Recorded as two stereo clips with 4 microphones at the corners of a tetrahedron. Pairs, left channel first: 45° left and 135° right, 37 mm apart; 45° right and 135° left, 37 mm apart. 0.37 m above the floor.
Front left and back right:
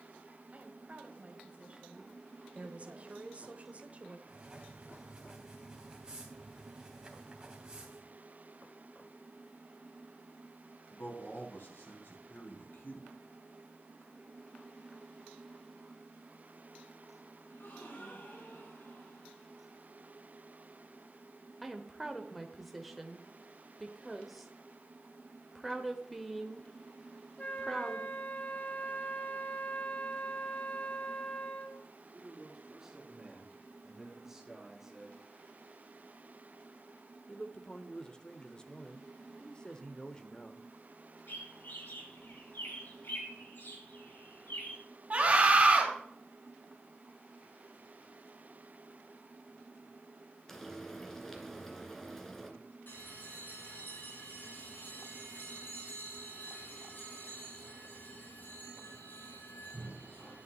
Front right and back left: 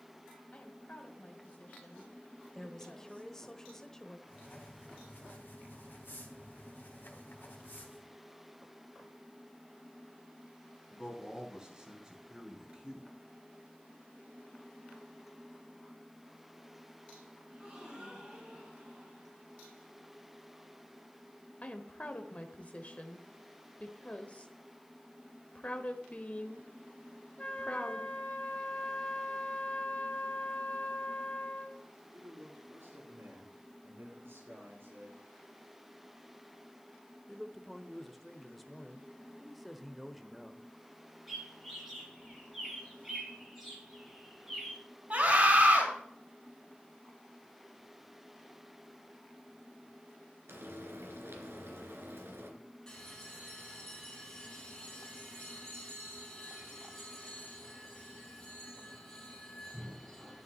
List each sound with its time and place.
0.5 s a woman speaking: 90° right, 2.5 m
2.5 s a woman speaking: 120° right, 1.3 m
4.3 s writing: 65° right, 3 m
10.9 s a man speaking: 60° left, 4.5 m
17.5 s a gasp: 65° left, 4.5 m
21.6 s a woman speaking: 45° right, 1.1 m
27.4 s a flute: 5° left, 1.6 m
32.1 s a man speaking: 145° left, 5.5 m
37.3 s a man speaking: 45° left, 0.8 m
41.3 s a bird: 50° left, 8 m
45.1 s a scream: 170° left, 3.5 m
50.5 s frying: 125° left, 2 m
52.9 s a bell: 30° left, 5.5 m